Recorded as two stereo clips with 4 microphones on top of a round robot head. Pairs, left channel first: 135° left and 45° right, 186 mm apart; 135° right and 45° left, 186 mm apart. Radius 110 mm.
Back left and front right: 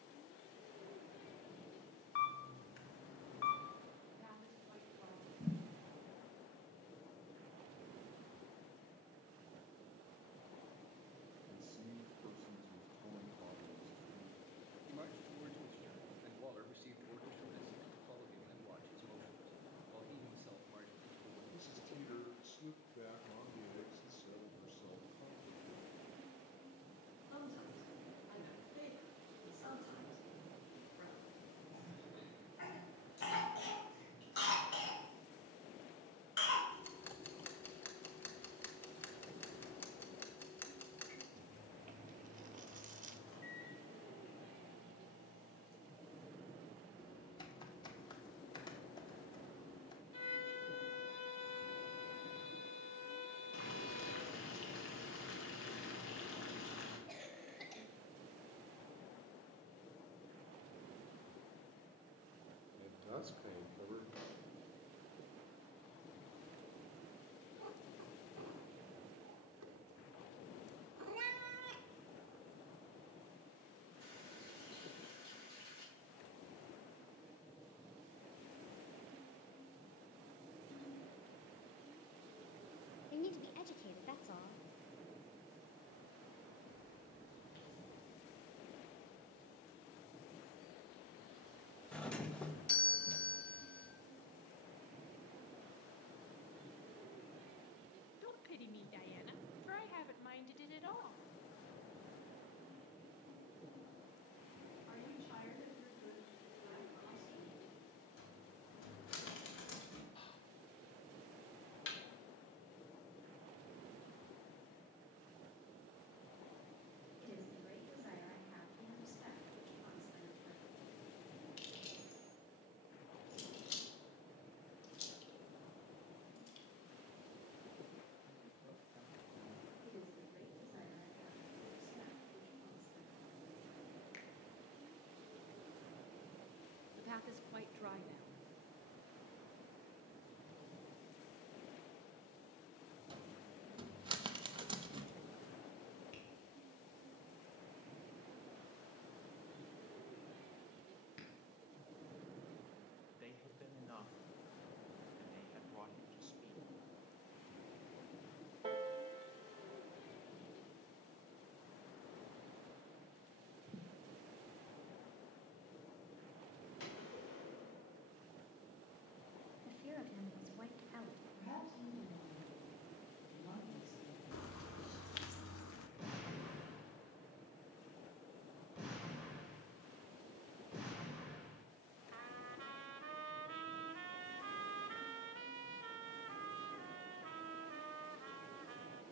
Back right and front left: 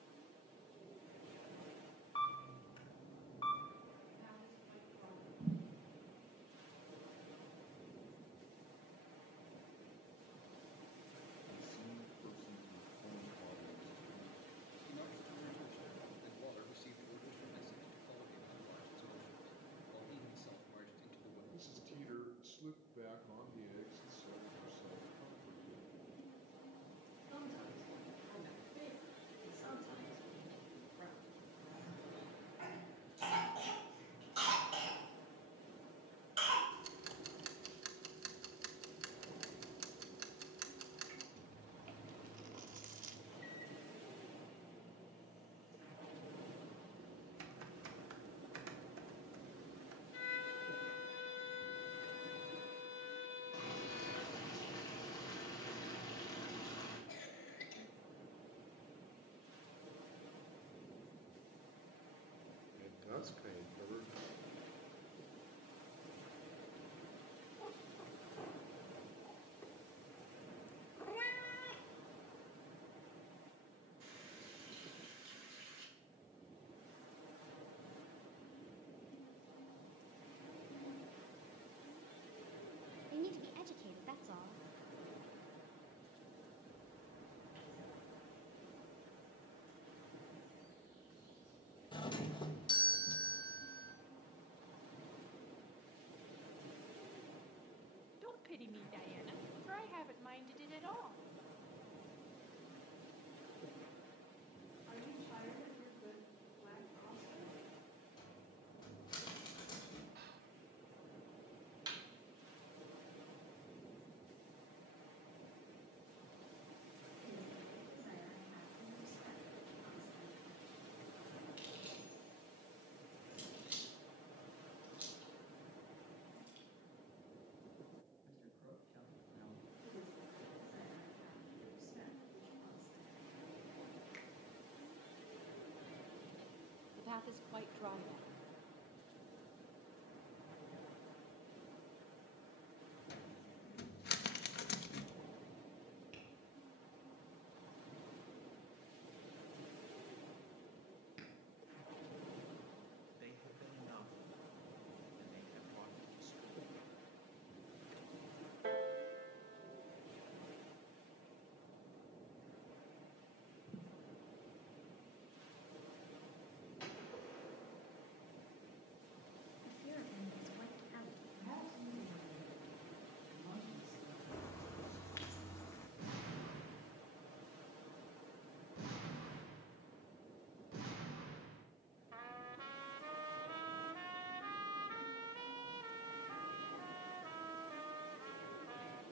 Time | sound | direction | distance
2.1 | a camera shutter | 160° left | 1.6 m
4.1 | a woman speaking | 45° left | 4.5 m
5.4 | a thud | 45° left | 0.9 m
11.5 | a man speaking | 105° right | 0.8 m
14.9 | a man speaking | 125° right | 1.2 m
21.5 | a man speaking | 90° left | 1.0 m
27.3 | a man speaking | 115° left | 5 m
31.7 | a cough | 105° left | 4 m
36.7 | ticking | 55° left | 0.8 m
41.4 | chewing | straight ahead | 1.0 m
43.3 | a microwave | 135° left | 3 m
47.0 | typing on a keyboard | 65° left | 1.1 m
50.1 | a violin | 165° right | 1.0 m
53.5 | boiling | 155° left | 2 m
57.1 | a cough | 135° right | 1.7 m
62.8 | a man speaking | 10° left | 1.5 m
64.1 | a pop | 50° left | 2.5 m
67.6 | a cat meowing | 55° right | 0.8 m
74.0 | a running tap | 70° left | 6 m
80.7 | a ringtone | 165° left | 1.3 m
83.1 | a woman speaking | 90° left | 0.7 m
86.7 | a bird | 95° left | 6 m
91.9 | a doorbell | 150° right | 1.1 m
98.2 | a woman speaking | 135° left | 0.7 m
104.9 | a woman speaking | 135° left | 3 m
108.2 | a cupboard door | 155° left | 2.5 m
110.2 | whispering | 75° left | 0.5 m
111.9 | a snare drum | 115° left | 2 m
117.2 | a woman speaking | 45° left | 5.5 m
121.6 | keys jangling | 130° left | 1.6 m
128.2 | a man speaking | 30° left | 4 m
129.8 | a woman speaking | 25° left | 3.5 m
134.1 | a finger snap | 135° left | 1.5 m
137.0 | a woman speaking | 15° right | 0.7 m
143.1 | a cupboard door | 110° right | 0.7 m
146.1 | tapping | 100° left | 2.5 m
153.1 | a man speaking | 35° left | 1.4 m
158.6 | a piano | 15° left | 1.6 m
163.7 | a thud | 55° right | 1.1 m
166.8 | a gunshot | 145° left | 4.5 m
169.7 | a woman speaking | 130° right | 1.4 m
171.4 | a woman speaking | 80° left | 2.5 m
174.3 | a bird | 150° left | 0.7 m
176.0 | an explosion | 40° left | 4.5 m
182.1 | a trumpet | 25° right | 1.0 m